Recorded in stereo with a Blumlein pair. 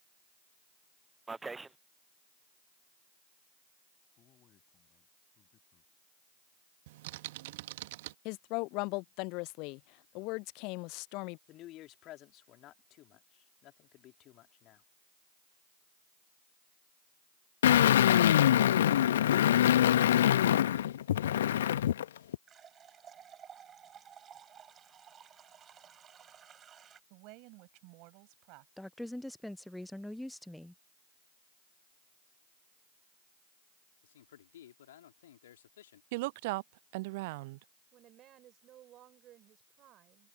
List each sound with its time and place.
1.3 s a man speaking: 10° right
4.2 s a man speaking: 30° left
6.9 s typing on a keyboard: 50° right
8.2 s a woman speaking: 45° left
11.5 s a man speaking: 35° left
17.6 s a drill: 60° left
22.5 s a running tap: 25° right
27.1 s a woman speaking: 45° right
28.8 s a woman speaking: 5° left
34.0 s a man speaking: 60° left
36.1 s a woman speaking: 50° right
37.9 s a woman speaking: 30° right